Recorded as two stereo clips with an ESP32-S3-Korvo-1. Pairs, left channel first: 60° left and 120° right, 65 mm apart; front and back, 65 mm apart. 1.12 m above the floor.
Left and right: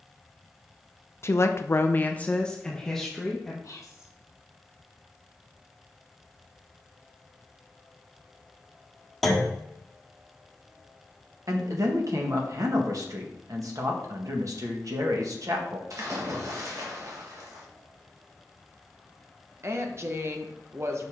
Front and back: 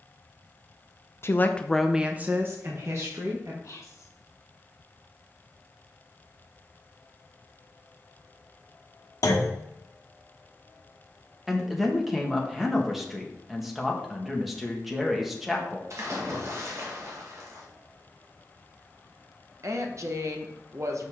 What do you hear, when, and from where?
1.2 s a woman speaking: 30° left, 0.7 m; by 3.5 s 150° left, 1.7 m
3.6 s whispering: 30° left, 1.4 m
9.2 s a clunk: 30° right, 1.3 m
11.5 s a man speaking: 95° right, 1.5 m
15.9 s a splash: 150° right, 1.7 m
19.6 s a woman speaking: 155° right, 1.1 m